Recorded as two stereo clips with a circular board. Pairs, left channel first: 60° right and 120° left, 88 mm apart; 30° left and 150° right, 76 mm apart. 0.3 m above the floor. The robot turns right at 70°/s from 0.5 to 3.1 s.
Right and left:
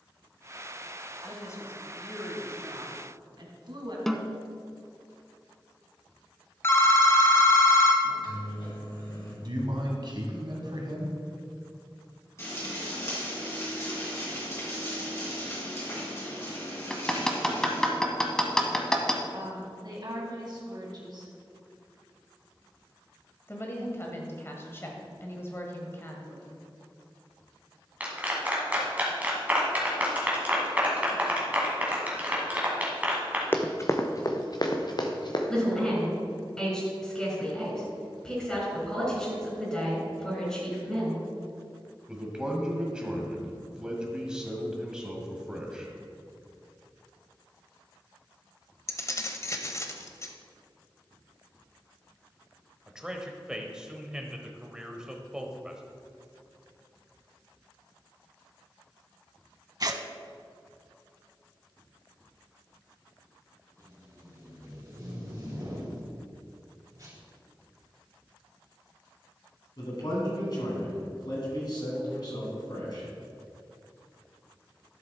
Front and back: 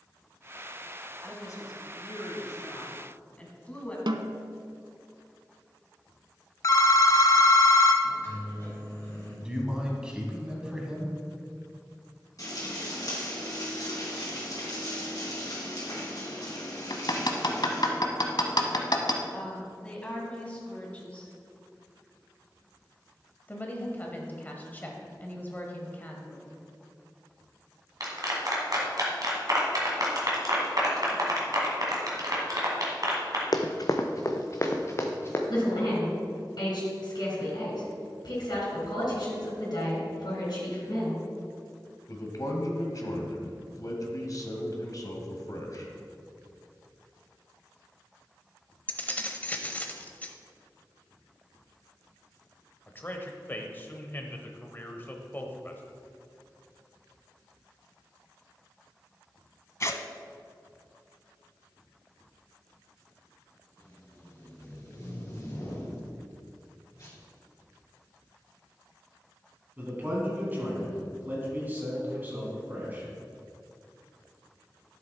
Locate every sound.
1.2 s a woman speaking: 30° right, 2 m; by 4.0 s 100° left, 2 m
4.1 s a snare drum: 150° right, 0.6 m
6.6 s a phone ringing: 5° right, 0.8 m
8.0 s a microwave: 30° right, 3 m
9.4 s a man speaking: 135° left, 1.8 m
12.4 s frying: 5° right, 3.5 m
16.9 s hammering: 20° left, 1.0 m
19.3 s a woman speaking: 100° left, 2 m
23.5 s a woman speaking: 20° right, 1.4 m
28.0 s a clap: 170° right, 2 m
33.5 s running footsteps: 5° left, 0.8 m; by 35.4 s 25° right, 1.7 m
35.5 s a woman speaking: 20° left, 3.5 m
42.1 s a man speaking: 40° left, 1.6 m
48.9 s keys jangling: 30° right, 0.7 m
52.9 s a man speaking: 45° left, 1.0 m
59.8 s tearing paper: 75° left, 0.6 m
63.8 s tape being pulled: 70° left, 3.5 m
69.8 s a man speaking: 90° right, 3.5 m